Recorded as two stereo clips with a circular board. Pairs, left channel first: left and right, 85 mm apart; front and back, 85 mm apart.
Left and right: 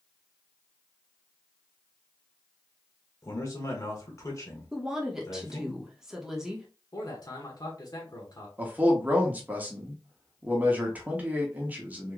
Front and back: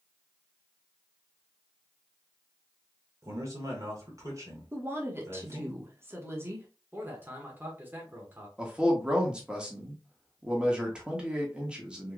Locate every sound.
3.2 s a man speaking: 135° left, 1.2 m
4.7 s a woman speaking: 170° right, 1.0 m
6.9 s a man speaking: 115° left, 1.1 m
8.6 s a man speaking: 120° right, 1.1 m